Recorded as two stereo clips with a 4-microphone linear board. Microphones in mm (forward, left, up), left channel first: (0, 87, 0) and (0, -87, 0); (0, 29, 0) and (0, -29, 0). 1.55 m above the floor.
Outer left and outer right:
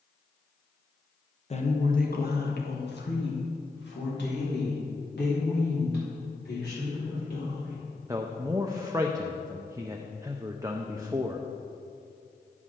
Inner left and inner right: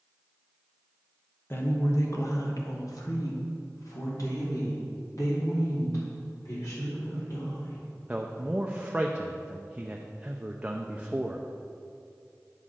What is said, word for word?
Then were they glad all three, for daily they weened they should but die. Felt more frightened than he had ever done before.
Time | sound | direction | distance
1.5 | a woman speaking | 40° left (ahead or behind) | 1.3 m
8.1 | a man speaking | 20° right (ahead or behind) | 0.5 m